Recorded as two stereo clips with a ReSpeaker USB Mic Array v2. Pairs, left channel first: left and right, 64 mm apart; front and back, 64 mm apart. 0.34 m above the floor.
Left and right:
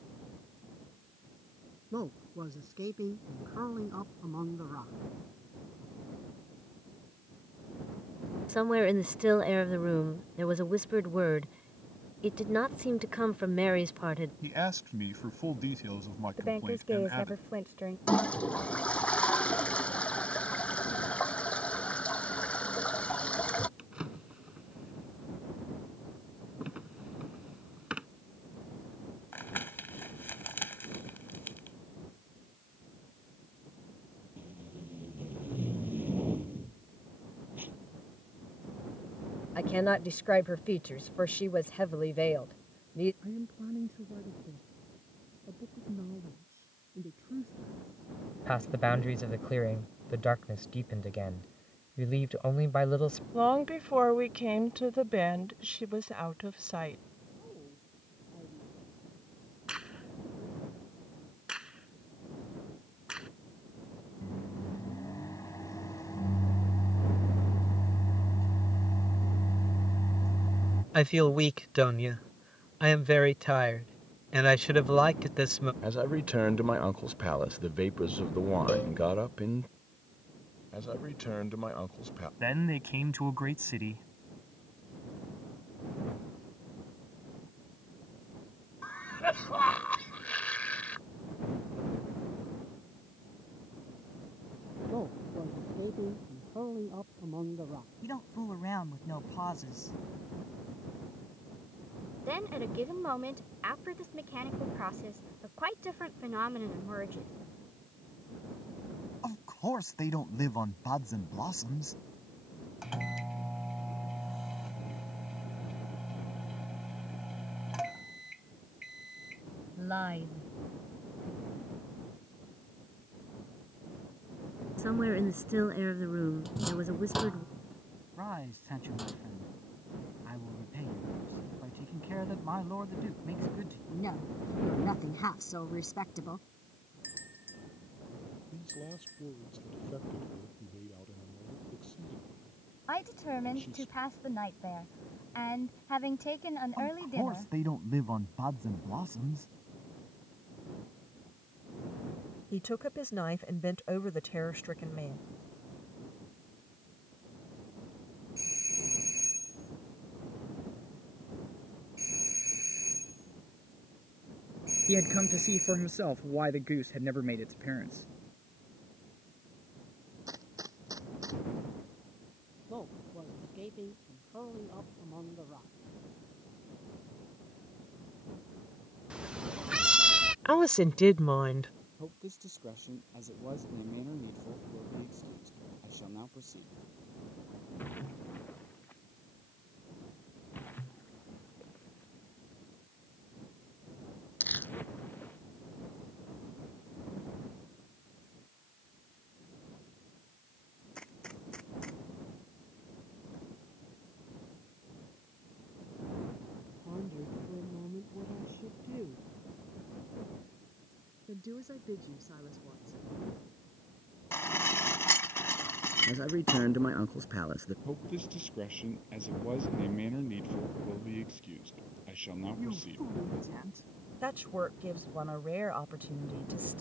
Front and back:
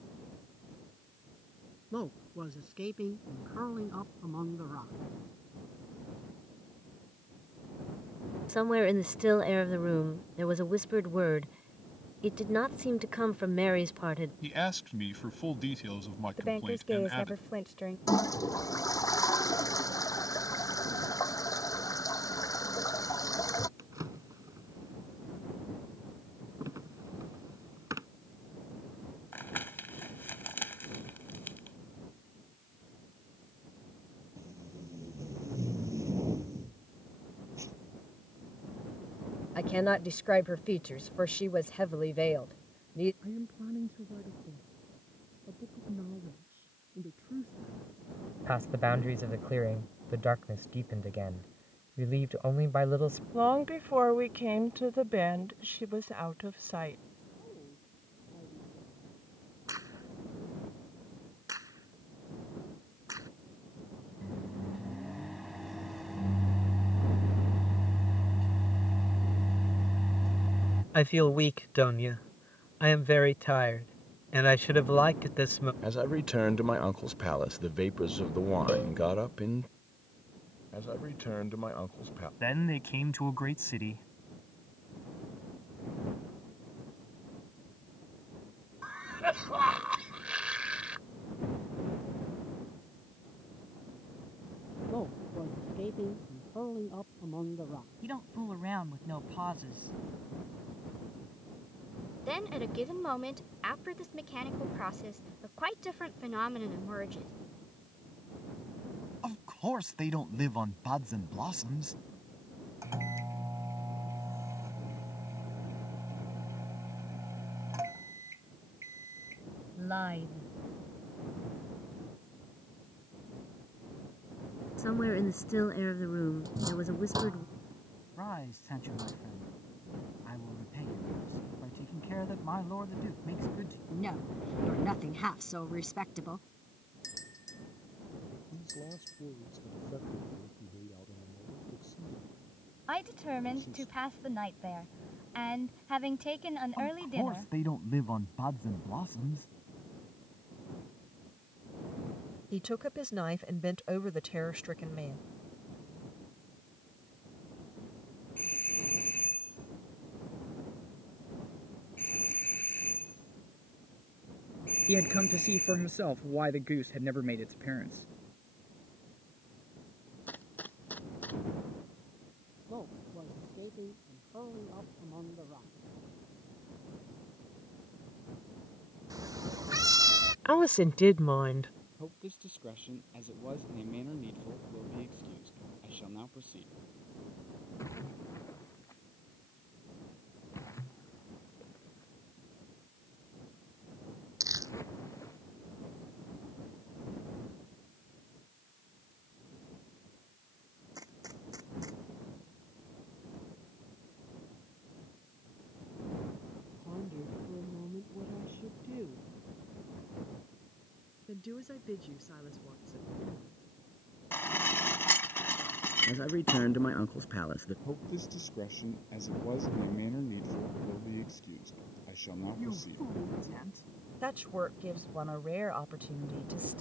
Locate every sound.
1.9 s a man speaking: 100° right; by 4.9 s 140° right
8.5 s a woman speaking: 135° right
14.4 s a man speaking: 95° right
16.4 s a woman speaking: 95° right
18.1 s a toilet flushing: 20° left
23.8 s a drawer: 160° right
29.3 s crumpling: 45° left
34.4 s tape being pulled: 145° right
39.5 s a woman speaking: 50° left
43.2 s a woman speaking: 130° right
48.5 s a man speaking: 160° left
53.3 s a woman speaking: 150° right
57.4 s a woman speaking: 10° right
59.7 s a crack: 165° right
64.2 s a microwave: 90° left
70.9 s a man speaking: 25° right
75.8 s a man speaking: 120° right
78.7 s a cowbell: 135° left
80.7 s a man speaking: 20° left
82.4 s a man speaking: 45° right
88.8 s a cough: 130° left
94.9 s a man speaking: 75° right
98.0 s a man speaking: 115° left
102.3 s a woman speaking: 100° right
109.2 s a man speaking: 105° left
112.8 s a microwave: 170° right
119.8 s a woman speaking: 135° right
124.8 s a woman speaking: 40° right
126.5 s a cupboard door: 175° right
128.2 s a man speaking: 40° right
133.9 s a woman speaking: 80° left
137.0 s a bell: 30° right
138.5 s a man speaking: 10° left
142.9 s a woman speaking: 110° left
146.8 s a man speaking: 50° right
152.5 s a woman speaking: 115° left
158.4 s a doorbell: 60° right
164.9 s a man speaking: 130° right
170.3 s a gunshot: 65° right
172.7 s a man speaking: 160° right
179.1 s a cat meowing: 165° right
180.4 s a woman speaking: 30° left
182.0 s a man speaking: 115° right
187.8 s a splash: 35° left
194.4 s crumpling: 150° left
200.9 s a gunshot: 170° left
206.6 s a woman speaking: 130° right
211.3 s a woman speaking: 95° right
214.3 s dishes clattering: 45° left
216.1 s a man speaking: 50° right
217.8 s a man speaking: 15° right
222.6 s a woman speaking: 45° right
224.2 s a woman speaking: 135° right